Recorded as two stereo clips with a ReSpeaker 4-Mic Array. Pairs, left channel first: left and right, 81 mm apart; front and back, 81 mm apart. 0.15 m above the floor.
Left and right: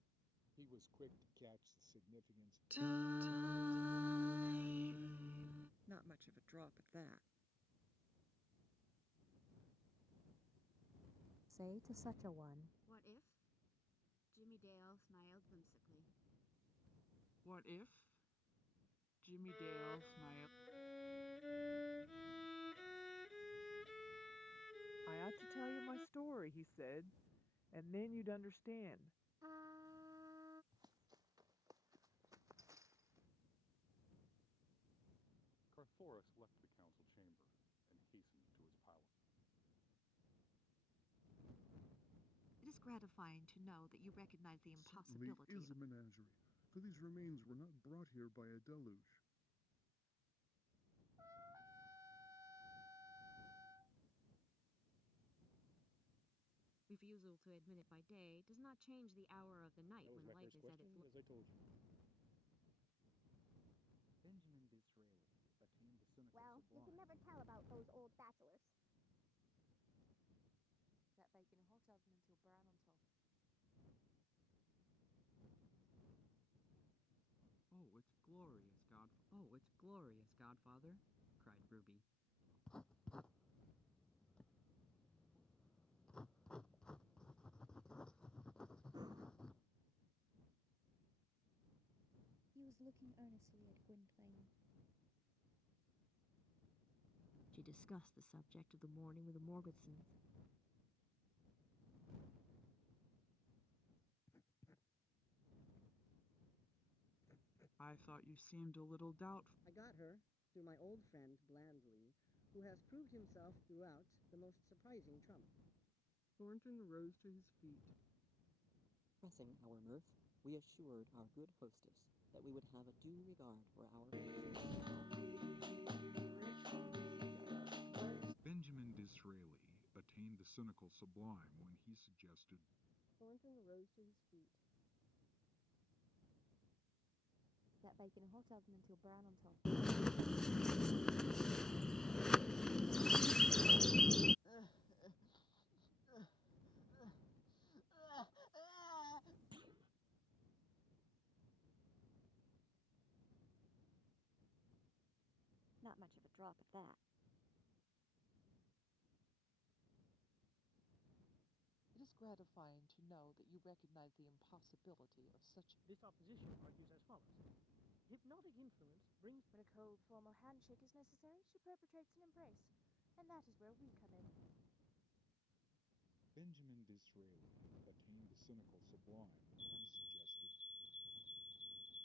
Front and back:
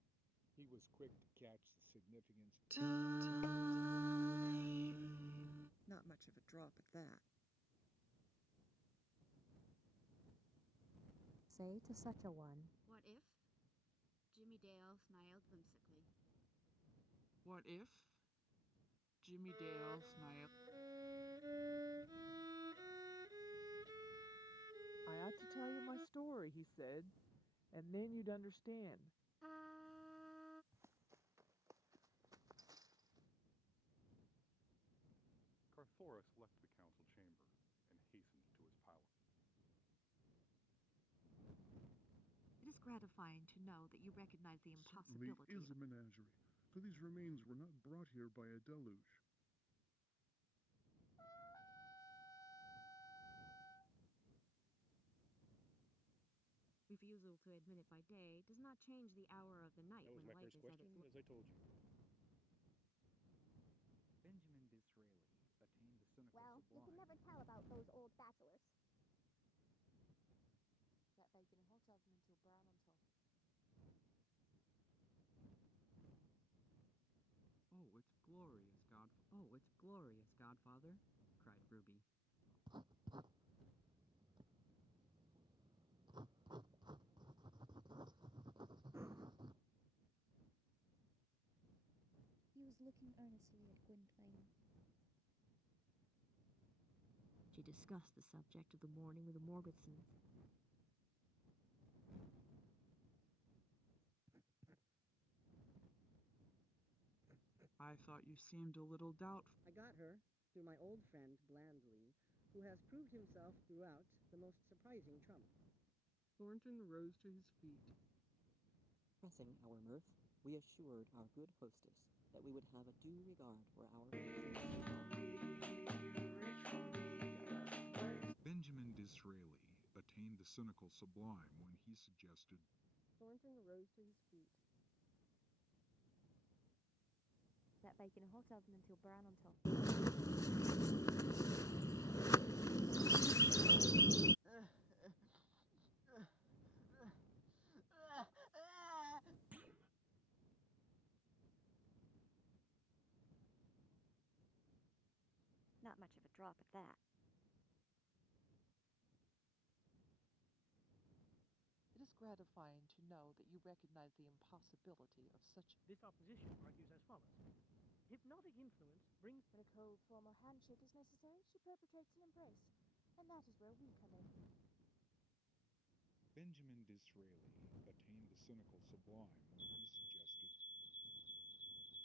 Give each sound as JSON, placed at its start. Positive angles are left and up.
{"t": 0.6, "sound": "a man speaking", "azimuth_deg": -130}
{"t": 2.7, "sound": "singing", "azimuth_deg": -140}
{"t": 5.9, "sound": "a woman speaking", "azimuth_deg": -35}
{"t": 11.5, "sound": "a woman speaking", "azimuth_deg": -140}
{"t": 12.9, "sound": "a woman speaking", "azimuth_deg": 110}
{"t": 17.4, "sound": "a woman speaking", "azimuth_deg": 95}
{"t": 19.5, "sound": "a violin", "azimuth_deg": 175}
{"t": 25.1, "sound": "a woman speaking", "azimuth_deg": 30}
{"t": 29.4, "sound": "a trumpet", "azimuth_deg": -85}
{"t": 30.7, "sound": "running footsteps", "azimuth_deg": -125}
{"t": 35.7, "sound": "a man speaking", "azimuth_deg": 70}
{"t": 42.6, "sound": "a woman speaking", "azimuth_deg": 30}
{"t": 44.8, "sound": "a man speaking", "azimuth_deg": 65}
{"t": 51.2, "sound": "a trumpet", "azimuth_deg": -45}
{"t": 56.9, "sound": "a woman speaking", "azimuth_deg": -20}
{"t": 60.0, "sound": "a man speaking", "azimuth_deg": -95}
{"t": 64.2, "sound": "a man speaking", "azimuth_deg": -110}
{"t": 66.3, "sound": "a woman speaking", "azimuth_deg": -40}
{"t": 71.2, "sound": "a woman speaking", "azimuth_deg": -15}
{"t": 77.7, "sound": "a man speaking", "azimuth_deg": 40}
{"t": 79.3, "sound": "a man speaking", "azimuth_deg": -20}
{"t": 82.7, "sound": "writing", "azimuth_deg": 170}
{"t": 88.9, "sound": "breathing", "azimuth_deg": -125}
{"t": 92.5, "sound": "a woman speaking", "azimuth_deg": -135}
{"t": 97.5, "sound": "a woman speaking", "azimuth_deg": 135}
{"t": 104.3, "sound": "writing", "azimuth_deg": 135}
{"t": 107.8, "sound": "a woman speaking", "azimuth_deg": 45}
{"t": 109.7, "sound": "a man speaking", "azimuth_deg": 125}
{"t": 116.4, "sound": "a woman speaking", "azimuth_deg": 75}
{"t": 119.2, "sound": "a man speaking", "azimuth_deg": -135}
{"t": 124.1, "sound": "a guitar", "azimuth_deg": -75}
{"t": 128.4, "sound": "a man speaking", "azimuth_deg": -105}
{"t": 133.2, "sound": "a woman speaking", "azimuth_deg": 70}
{"t": 137.8, "sound": "a woman speaking", "azimuth_deg": -70}
{"t": 139.7, "sound": "a bird", "azimuth_deg": 10}
{"t": 144.4, "sound": "crying", "azimuth_deg": 105}
{"t": 149.5, "sound": "a clunk", "azimuth_deg": -110}
{"t": 155.8, "sound": "a woman speaking", "azimuth_deg": -80}
{"t": 161.9, "sound": "a woman speaking", "azimuth_deg": 105}
{"t": 165.9, "sound": "a man speaking", "azimuth_deg": -65}
{"t": 169.5, "sound": "a woman speaking", "azimuth_deg": -10}
{"t": 176.3, "sound": "a man speaking", "azimuth_deg": -95}
{"t": 179.6, "sound": "a fire alarm", "azimuth_deg": -15}